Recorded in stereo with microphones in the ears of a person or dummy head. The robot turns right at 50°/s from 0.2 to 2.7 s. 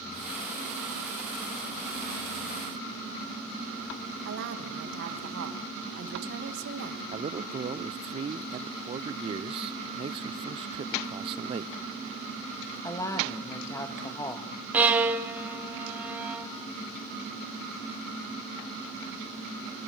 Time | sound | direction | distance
4.2 | a woman speaking | 70° right (ahead or behind) | 2.5 m
7.1 | a man speaking | 25° right (ahead or behind) | 0.6 m
12.8 | a woman speaking | 25° left (ahead or behind) | 2.5 m
14.7 | a violin | 15° right (ahead or behind) | 1.4 m